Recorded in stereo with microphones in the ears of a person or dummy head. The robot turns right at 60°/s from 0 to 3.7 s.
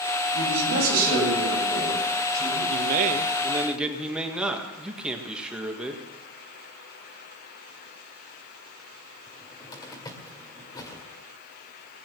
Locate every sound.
0.3 s a man speaking: 90° right, 8.5 m; by 2.6 s 45° left, 8.5 m
2.7 s a man speaking: 70° right, 1.9 m; by 6.0 s 10° right, 1.9 m
9.3 s a cupboard door: 20° left (ahead or behind), 2.0 m